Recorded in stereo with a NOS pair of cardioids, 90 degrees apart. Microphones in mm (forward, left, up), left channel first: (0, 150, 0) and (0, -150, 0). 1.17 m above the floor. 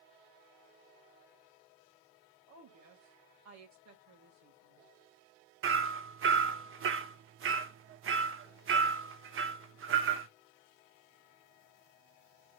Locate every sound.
2.5 s a woman speaking: 65° right, 2 m
5.6 s hammering: 45° right, 0.8 m